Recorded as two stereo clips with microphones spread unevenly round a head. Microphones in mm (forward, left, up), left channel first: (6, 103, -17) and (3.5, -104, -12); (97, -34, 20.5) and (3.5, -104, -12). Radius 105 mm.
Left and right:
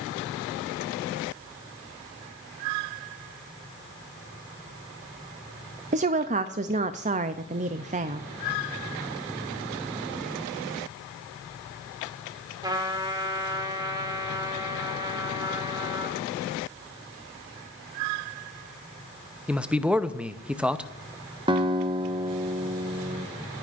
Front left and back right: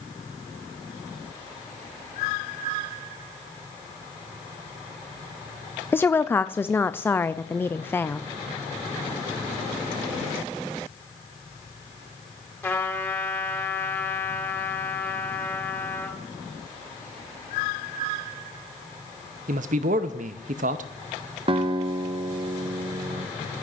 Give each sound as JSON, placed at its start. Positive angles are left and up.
{"t": 5.9, "sound": "a woman speaking", "azimuth_deg": -35, "distance_m": 0.5}
{"t": 12.6, "sound": "a trumpet", "azimuth_deg": -25, "distance_m": 2.0}
{"t": 19.5, "sound": "a man speaking", "azimuth_deg": -175, "distance_m": 0.6}
{"t": 21.5, "sound": "a guitar", "azimuth_deg": -125, "distance_m": 0.8}